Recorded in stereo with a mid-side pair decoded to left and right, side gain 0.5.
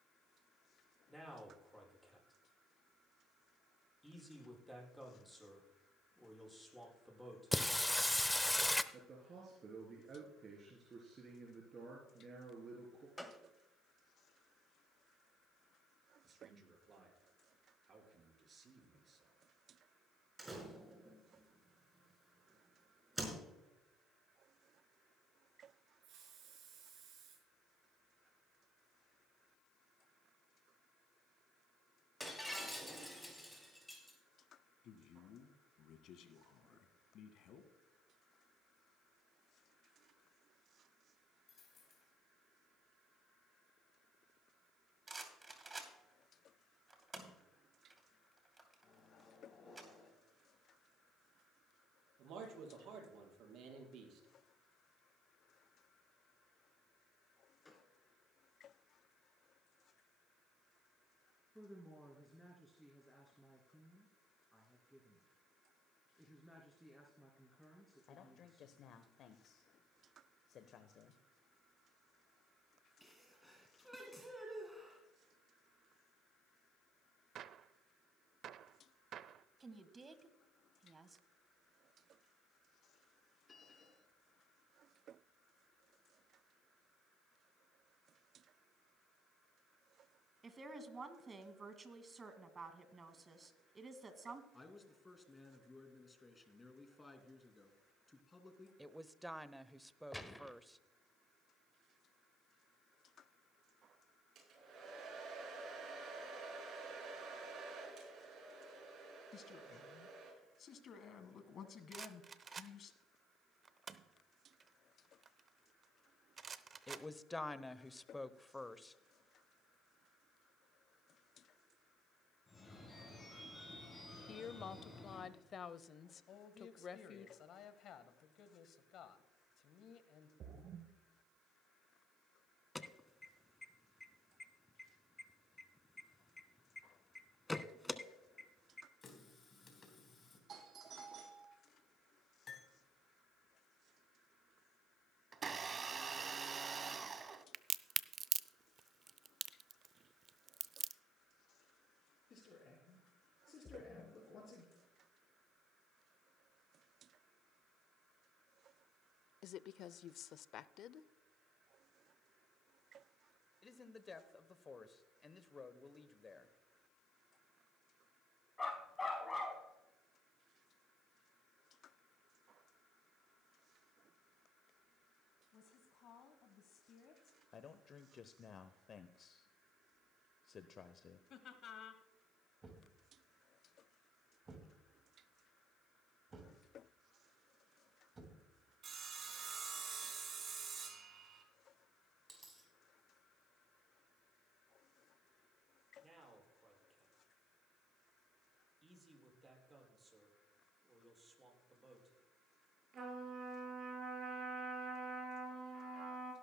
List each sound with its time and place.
1.1 s a man speaking: 5° right, 7 m
7.5 s singing: 5° left, 0.8 m
8.9 s a man speaking: 45° right, 3.5 m
13.2 s a gunshot: straight ahead, 1.9 m
16.2 s a man speaking: 40° right, 5 m
20.4 s a door slam: 20° right, 5 m
26.0 s a hiss: 70° right, 6 m
32.2 s breaking glass: straight ahead, 4.5 m
34.8 s a man speaking: 65° left, 2.0 m
41.5 s a dropped coin: 45° left, 3.5 m
45.1 s a rattle: 20° right, 3 m
48.8 s a microwave: 45° left, 3.5 m
52.2 s a man speaking: 70° right, 5 m
57.6 s a gunshot: 15° left, 3 m
61.5 s a woman speaking: 5° right, 2.5 m
68.1 s a man speaking: 60° left, 1.1 m
73.0 s a sneeze: straight ahead, 2 m
77.3 s a gunshot: 60° right, 0.5 m
79.6 s a woman speaking: 30° right, 1.6 m
83.5 s a bell: 35° left, 4 m
90.4 s a woman speaking: 30° right, 2 m
94.5 s a man speaking: 20° left, 2.5 m
98.8 s a woman speaking: 5° right, 0.8 m
100.1 s a gunshot: 5° left, 1.2 m
104.3 s a hair dryer: 55° right, 6.5 m
109.3 s a man speaking: 50° left, 1.8 m
111.9 s a rattle: 40° right, 0.8 m
116.9 s a woman speaking: 15° left, 0.8 m
122.5 s a phone ringing: 20° left, 5.5 m
124.3 s a woman speaking: 45° left, 0.8 m
126.3 s a man speaking: 60° left, 1.5 m
130.4 s a splash: 60° right, 1.1 m
132.8 s an alarm: 15° left, 0.9 m
139.0 s a running tap: 35° left, 4 m
140.5 s a doorbell: 45° right, 3 m
142.5 s cutlery clinking: 40° left, 3.5 m
145.3 s a blender: 40° right, 1.1 m
147.5 s a crack: 40° right, 0.5 m
152.3 s a man speaking: 50° left, 5 m
153.7 s a splash: 40° left, 0.8 m
159.4 s a woman speaking: 65° left, 0.5 m
163.6 s a man speaking: 30° left, 1.0 m
168.6 s a dog barking: 20° left, 5 m
175.5 s a woman speaking: 60° left, 1.4 m
177.5 s a man speaking: 45° left, 0.8 m
181.3 s laughter: 55° left, 2 m
182.6 s a thud: 30° right, 3 m
188.8 s sawing: 50° right, 4 m
192.3 s a dropped coin: 15° right, 5.5 m
196.0 s a man speaking: 20° right, 6.5 m
202.9 s a trumpet: 45° right, 5 m